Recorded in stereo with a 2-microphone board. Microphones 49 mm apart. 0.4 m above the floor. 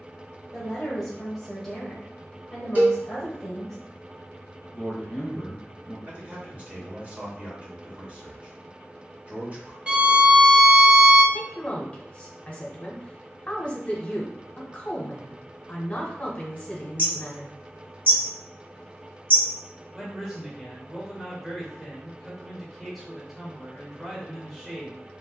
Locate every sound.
0.5 s a woman speaking: 5° left (ahead or behind), 1.5 m
2.8 s a cowbell: 30° right (ahead or behind), 2 m
4.7 s a man speaking: 15° left (ahead or behind), 2 m
6.1 s a man speaking: 30° right (ahead or behind), 1.5 m
9.9 s a violin: 20° right (ahead or behind), 0.6 m
11.3 s a woman speaking: 20° left (ahead or behind), 1.4 m
17.0 s hammering: 35° right (ahead or behind), 1.3 m
19.9 s a man speaking: 5° right (ahead or behind), 1.5 m